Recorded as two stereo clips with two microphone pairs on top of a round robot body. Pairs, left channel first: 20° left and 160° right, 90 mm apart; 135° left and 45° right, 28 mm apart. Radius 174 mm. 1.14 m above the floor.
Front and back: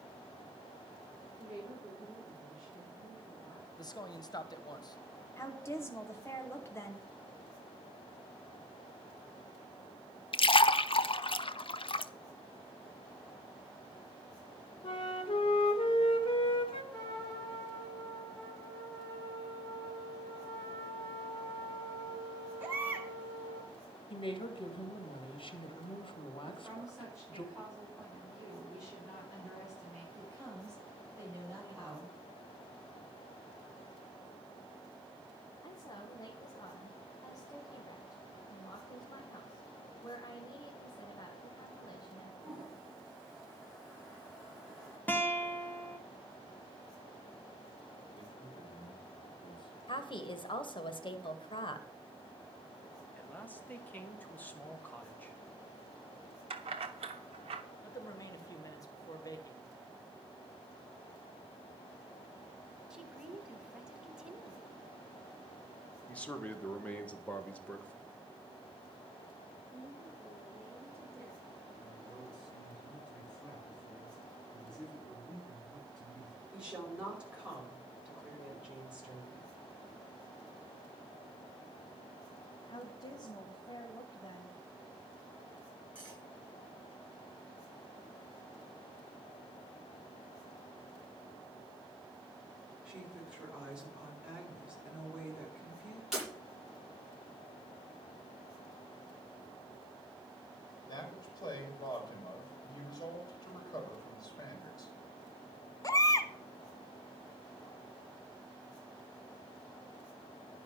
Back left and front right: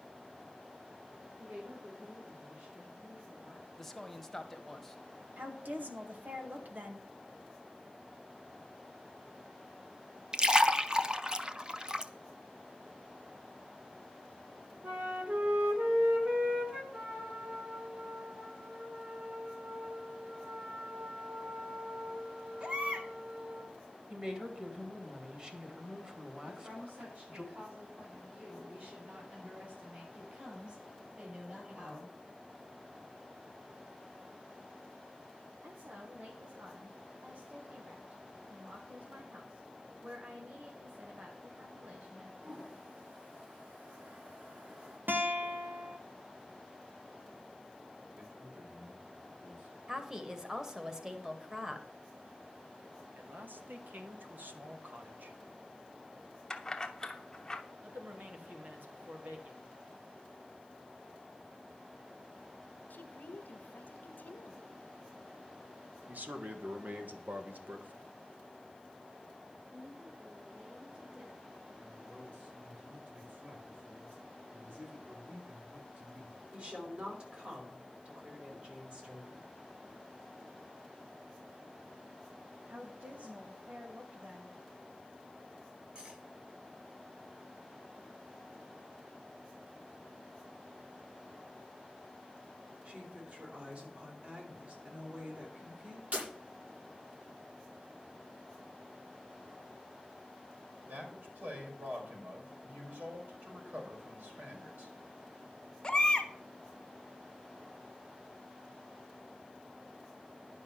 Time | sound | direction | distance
1.4 | a woman speaking | 85° right | 4.5 m
3.8 | a man speaking | 55° left | 1.4 m
5.4 | a woman speaking | 40° right | 2 m
10.3 | a splash | 20° left | 0.8 m
14.8 | a flute | 5° right | 1.7 m
16.9 | a trumpet | 80° right | 5.5 m
22.6 | a baby crying | 95° right | 1.6 m
24.1 | a woman speaking | 15° left | 2.5 m
26.4 | a woman speaking | 80° right | 5 m
30.1 | a woman speaking | 100° right | 7 m
35.6 | a woman speaking | 25° right | 1.9 m
42.4 | a toilet flushing | 75° right | 7.5 m
45.1 | a guitar | 55° right | 1.4 m
48.1 | a man speaking | 20° right | 3 m
49.9 | a woman speaking | 25° left | 2 m
53.1 | a man speaking | 55° right | 1.6 m
56.5 | keys jangling | 150° right | 0.8 m
57.8 | a man speaking | 35° right | 2.5 m
62.9 | a woman speaking | 115° left | 1.4 m
66.1 | a man speaking | 55° right | 1.9 m
69.7 | a woman speaking | 100° right | 5.5 m
71.8 | a man speaking | 65° right | 8.5 m
76.5 | a woman speaking | 85° right | 5 m
82.7 | a woman speaking | 25° right | 2.5 m
86.0 | cutlery clinking | 95° right | 5.5 m
92.8 | a woman speaking | 85° right | 4.5 m
96.1 | breaking glass | 75° right | 8 m
100.9 | a man speaking | 30° right | 4.5 m
105.8 | a baby crying | 65° left | 1.1 m